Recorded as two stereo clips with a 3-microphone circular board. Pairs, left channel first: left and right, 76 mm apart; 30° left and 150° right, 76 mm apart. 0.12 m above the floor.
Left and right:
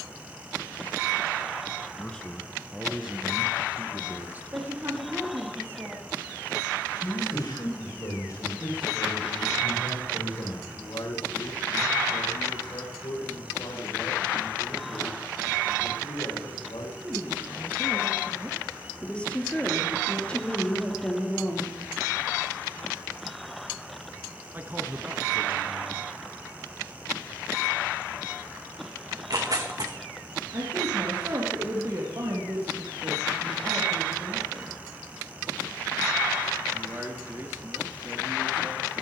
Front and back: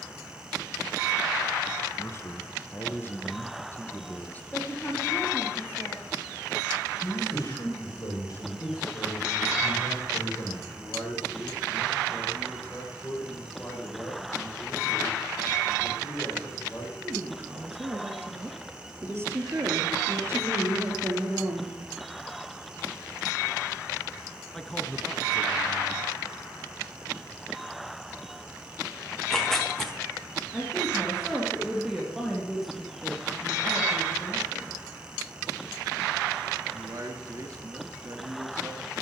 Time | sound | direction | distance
2.0 | a man speaking | 20° left | 1.5 m
4.5 | a woman speaking | 35° right | 4 m
7.0 | a man speaking | 60° left | 7.5 m
10.7 | a man speaking | 105° left | 9 m
17.0 | a woman speaking | 130° right | 2.0 m
19.0 | a woman speaking | 160° left | 3.5 m
24.5 | a man speaking | 50° right | 1.3 m
29.1 | tearing paper | 55° right | 2 m
30.5 | a woman speaking | 60° right | 3.5 m
36.7 | a man speaking | 135° right | 2.5 m